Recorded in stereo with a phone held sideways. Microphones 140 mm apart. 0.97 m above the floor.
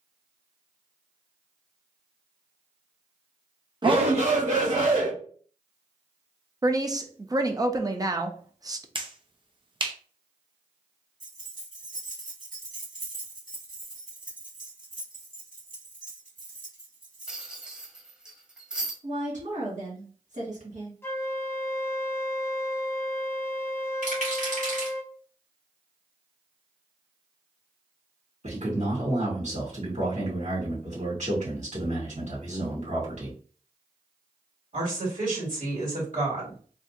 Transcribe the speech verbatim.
Bernice, grinning openly now, st- Why, tomorrow then, said his companion. But he could not allow himself to be brought into an argument with Lord Chiltern as to the management of his own property. Our sufficiency is of God.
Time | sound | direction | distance
3.8 | a shout | 35° right (ahead or behind) | 0.8 m
6.6 | a woman speaking | 25° right (ahead or behind) | 0.5 m
8.9 | a finger snap | 35° right (ahead or behind) | 0.6 m
11.2 | keys jangling | 70° right (ahead or behind) | 2 m
17.3 | a rattle | 5° right (ahead or behind) | 0.9 m
19.0 | a woman speaking | 60° right (ahead or behind) | 1.6 m
21.0 | a flute | 15° left (ahead or behind) | 0.6 m
24.0 | a rattle | 70° right (ahead or behind) | 2.5 m
28.4 | a man speaking | 55° right (ahead or behind) | 2 m
34.7 | a woman speaking | 65° right (ahead or behind) | 2.5 m